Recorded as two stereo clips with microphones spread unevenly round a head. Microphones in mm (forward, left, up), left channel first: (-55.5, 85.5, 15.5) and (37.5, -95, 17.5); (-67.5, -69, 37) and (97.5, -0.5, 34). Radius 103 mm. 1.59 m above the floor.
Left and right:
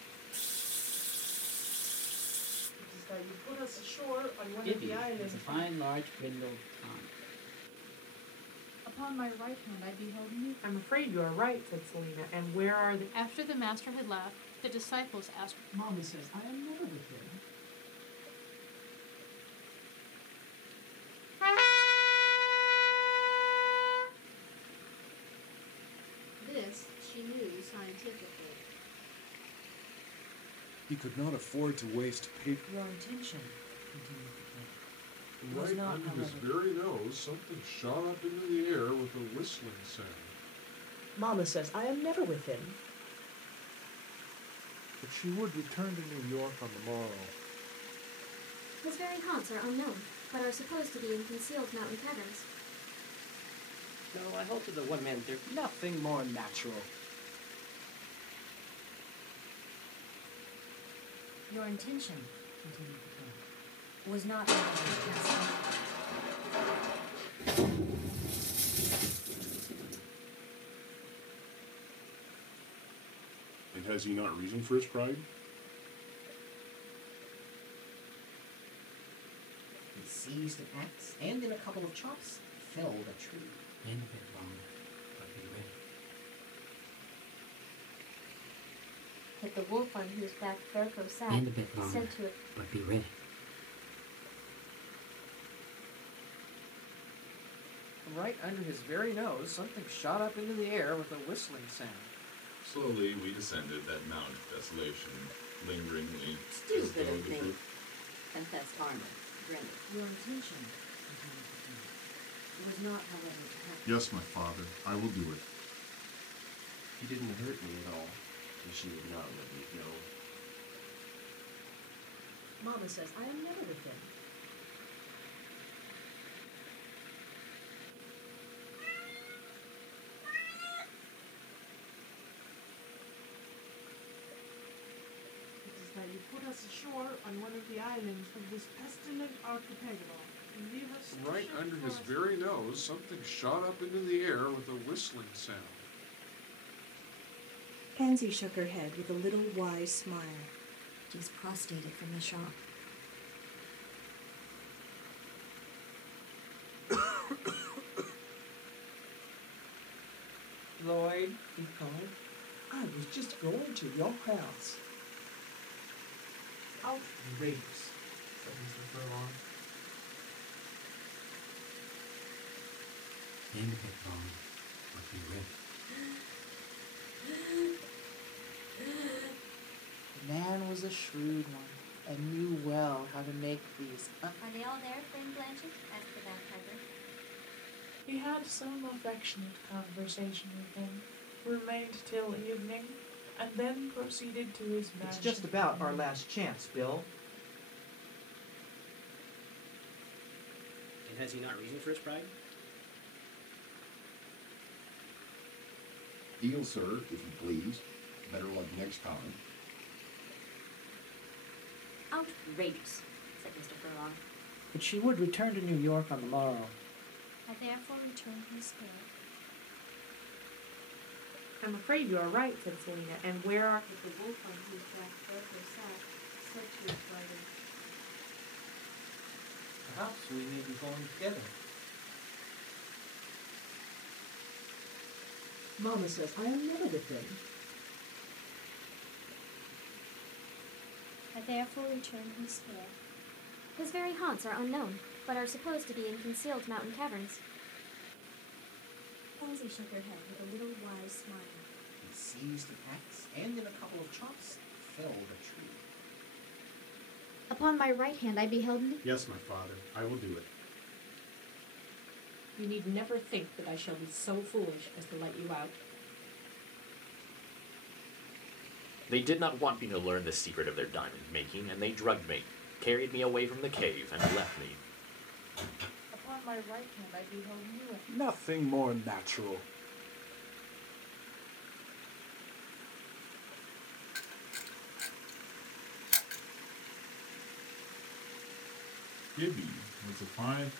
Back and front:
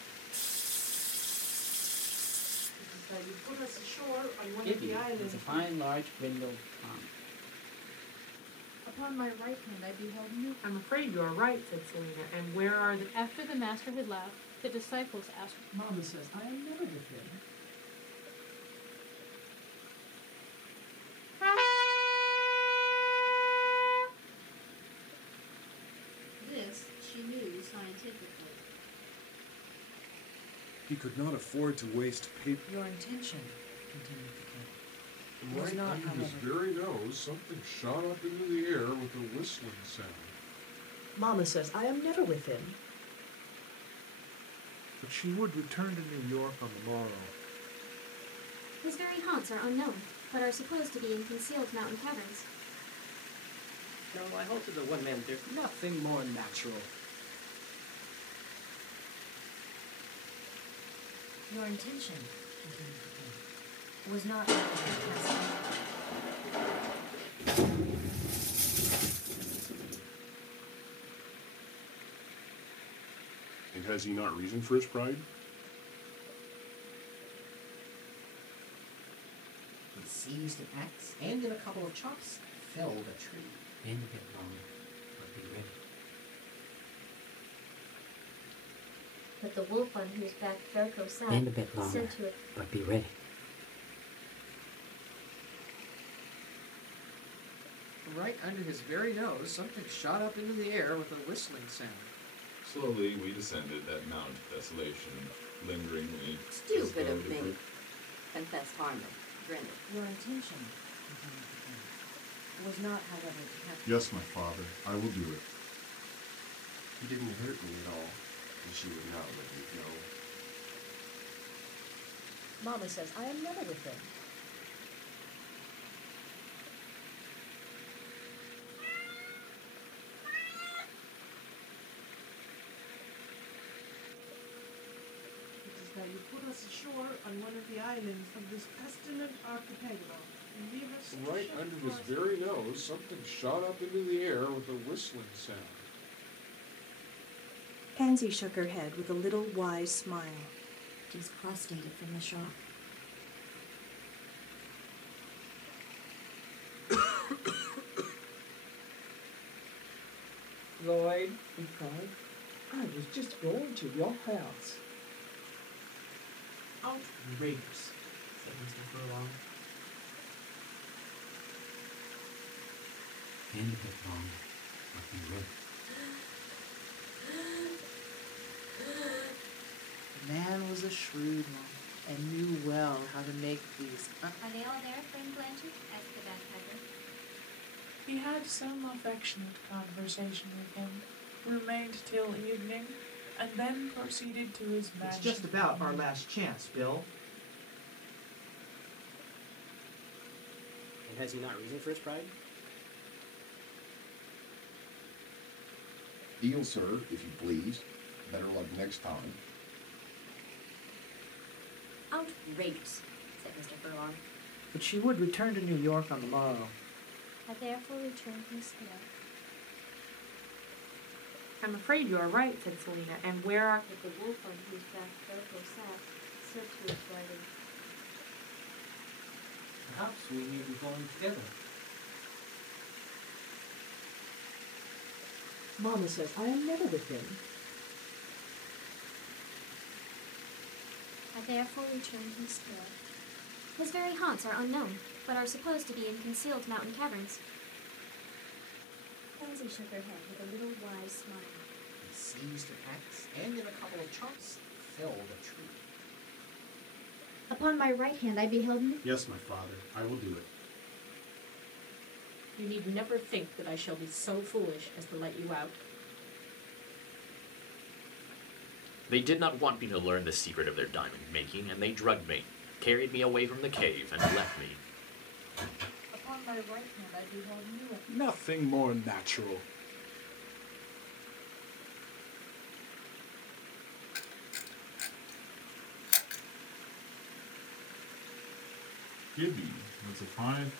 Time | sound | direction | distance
0.3 | a running tap | 5° right | 3 m
2.8 | a woman speaking | 35° left | 1.5 m
4.6 | a man speaking | 10° right | 1.9 m
8.8 | a woman speaking | straight ahead | 2.5 m
10.6 | a woman speaking | 165° left | 1.2 m
13.1 | a woman speaking | 120° left | 0.7 m
15.7 | a woman speaking | 5° right | 4 m
21.4 | a trumpet | 115° left | 0.6 m
26.4 | a woman speaking | 20° right | 3 m
30.9 | a man speaking | 175° left | 0.5 m
32.7 | a woman speaking | 120° right | 0.7 m
35.4 | a man speaking | 10° left | 3 m
41.2 | a woman speaking | 150° right | 0.7 m
45.0 | a man speaking | 10° left | 0.5 m
48.8 | a woman speaking | 15° right | 3 m
54.1 | a man speaking | 170° left | 1.1 m
55.5 | a man speaking | 30° left | 0.7 m
61.5 | a woman speaking | 165° left | 1.3 m
64.5 | crushing | 125° left | 0.9 m
67.4 | an explosion | 15° right | 3.5 m
73.7 | a man speaking | 105° right | 0.5 m
80.0 | a man speaking | 5° right | 3 m
83.8 | a man speaking | 5° left | 3 m
89.4 | a woman speaking | 20° left | 2 m
91.3 | a man speaking | 55° right | 0.6 m
98.1 | a man speaking | 40° left | 0.7 m
102.6 | a man speaking | 130° left | 1.4 m
106.5 | a woman speaking | 10° right | 1.2 m
109.9 | a woman speaking | 20° right | 1.5 m
113.9 | a man speaking | 130° left | 1.6 m
117.0 | a man speaking | straight ahead | 3 m
122.6 | a woman speaking | 70° right | 0.7 m
128.8 | a cat meowing | 25° right | 2.5 m
135.7 | a woman speaking | 30° left | 1.9 m
141.1 | a man speaking | 85° left | 0.9 m
148.0 | a woman speaking | 70° right | 0.5 m
151.1 | a woman speaking | 150° left | 0.9 m
156.9 | a cough | 140° right | 0.6 m
160.8 | a woman speaking | 120° left | 1.1 m
166.8 | a woman speaking | 15° right | 3 m
173.5 | a man speaking | 140° left | 1.5 m
175.9 | breathing | 5° right | 3 m
180.2 | a woman speaking | 175° right | 0.7 m
184.4 | a woman speaking | 40° left | 1.6 m
188.1 | a woman speaking | 20° left | 1.7 m
195.0 | a man speaking | 35° left | 0.8 m
201.1 | a man speaking | 45° right | 0.7 m
206.4 | a man speaking | 15° right | 2.0 m
212.1 | a woman speaking | 35° left | 1.2 m
214.7 | a man speaking | 175° left | 0.9 m
217.5 | a woman speaking | 115° left | 0.7 m
221.6 | a woman speaking | 10° right | 0.7 m
223.9 | a woman speaking | 145° left | 1.2 m
226.9 | tapping | 10° left | 3 m
229.8 | a man speaking | 30° left | 1.3 m
235.8 | a woman speaking | 15° right | 2.5 m
241.3 | a woman speaking | straight behind | 0.9 m
243.8 | a woman speaking | 20° left | 0.7 m
249.4 | a woman speaking | 5° right | 1.9 m
252.0 | a man speaking | straight ahead | 2 m
257.5 | a woman speaking | 65° left | 0.6 m
259.0 | a man speaking | 15° right | 3 m
262.6 | a woman speaking | 5° left | 1.3 m
269.1 | a man speaking | 165° right | 0.7 m
273.8 | a cupboard door | 5° right | 2.5 m
276.1 | a woman speaking | 20° left | 1.8 m
278.1 | a man speaking | 135° right | 0.6 m
284.1 | a camera shutter | 155° right | 1.2 m
289.4 | a man speaking | 15° left | 3 m